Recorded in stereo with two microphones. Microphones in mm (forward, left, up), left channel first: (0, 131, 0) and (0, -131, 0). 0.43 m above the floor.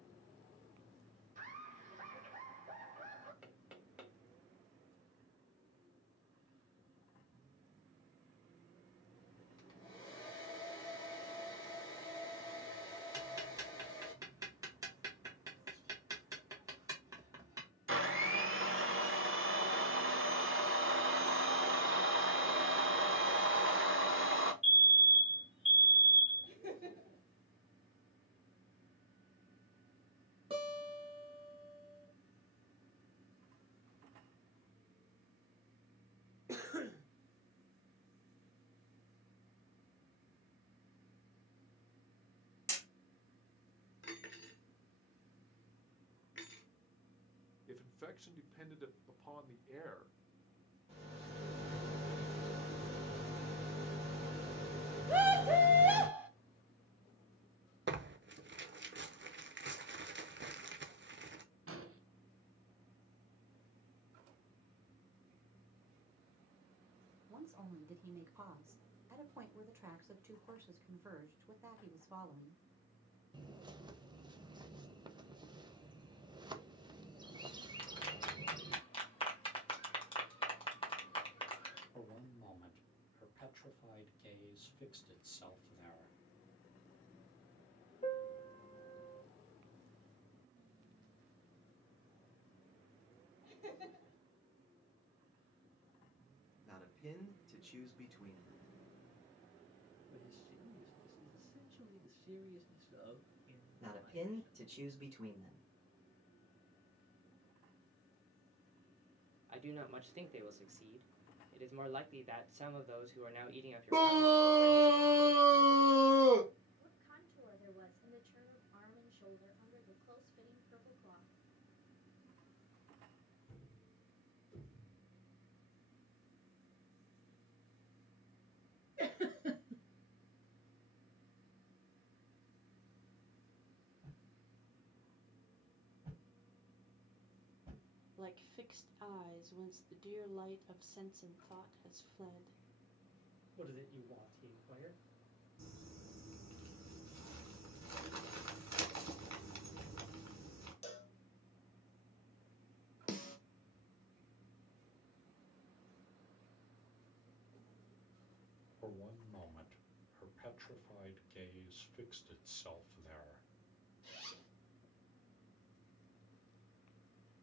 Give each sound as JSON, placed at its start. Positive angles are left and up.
{"t": 1.4, "sound": "laughter", "side_deg": -30, "distance_m": 0.9}
{"t": 3.4, "sound": "knocking", "side_deg": -5, "distance_m": 1.5}
{"t": 9.6, "sound": "a hair dryer", "side_deg": 15, "distance_m": 1.8}
{"t": 13.1, "sound": "ticking", "side_deg": -15, "distance_m": 1.7}
{"t": 17.9, "sound": "a blender", "side_deg": -50, "distance_m": 0.9}
{"t": 24.6, "sound": "a fire alarm", "side_deg": -25, "distance_m": 1.8}
{"t": 26.4, "sound": "laughter", "side_deg": -35, "distance_m": 1.8}
{"t": 30.5, "sound": "a guitar", "side_deg": -20, "distance_m": 1.6}
{"t": 36.5, "sound": "a cough", "side_deg": -10, "distance_m": 0.8}
{"t": 42.7, "sound": "hammering", "side_deg": 10, "distance_m": 2.5}
{"t": 44.0, "sound": "cutlery clinking", "side_deg": 45, "distance_m": 0.9}
{"t": 47.7, "sound": "a man speaking", "side_deg": 0, "distance_m": 0.9}
{"t": 50.9, "sound": "a rattle", "side_deg": -25, "distance_m": 2.0}
{"t": 55.1, "sound": "a scream", "side_deg": -5, "distance_m": 0.8}
{"t": 57.9, "sound": "tearing paper", "side_deg": -45, "distance_m": 0.6}
{"t": 61.7, "sound": "an explosion", "side_deg": -55, "distance_m": 0.7}
{"t": 67.3, "sound": "a woman speaking", "side_deg": -10, "distance_m": 1.4}
{"t": 73.3, "sound": "a bird", "side_deg": -15, "distance_m": 0.5}
{"t": 77.8, "sound": "a clap", "side_deg": 20, "distance_m": 1.5}
{"t": 81.9, "sound": "a man speaking", "side_deg": 20, "distance_m": 2.5}
{"t": 88.0, "sound": "a piano", "side_deg": 25, "distance_m": 0.7}
{"t": 93.4, "sound": "laughter", "side_deg": -25, "distance_m": 3.0}
{"t": 96.7, "sound": "a man speaking", "side_deg": 0, "distance_m": 1.1}
{"t": 100.1, "sound": "a man speaking", "side_deg": -45, "distance_m": 2.0}
{"t": 103.8, "sound": "a man speaking", "side_deg": -25, "distance_m": 1.5}
{"t": 109.5, "sound": "a man speaking", "side_deg": -25, "distance_m": 0.9}
{"t": 113.9, "sound": "a scream", "side_deg": -10, "distance_m": 0.8}
{"t": 116.8, "sound": "a woman speaking", "side_deg": -35, "distance_m": 1.4}
{"t": 123.5, "sound": "a thud", "side_deg": 5, "distance_m": 2.5}
{"t": 129.0, "sound": "a giggle", "side_deg": -30, "distance_m": 2.5}
{"t": 134.0, "sound": "a whoosh", "side_deg": -20, "distance_m": 3.0}
{"t": 138.2, "sound": "a woman speaking", "side_deg": -20, "distance_m": 0.9}
{"t": 143.6, "sound": "a man speaking", "side_deg": -30, "distance_m": 2.5}
{"t": 145.6, "sound": "crumpling", "side_deg": -90, "distance_m": 1.3}
{"t": 150.8, "sound": "a cowbell", "side_deg": 25, "distance_m": 0.9}
{"t": 153.1, "sound": "a snare drum", "side_deg": 30, "distance_m": 1.0}
{"t": 158.8, "sound": "a man speaking", "side_deg": 5, "distance_m": 2.0}
{"t": 164.0, "sound": "a zipper", "side_deg": 20, "distance_m": 2.0}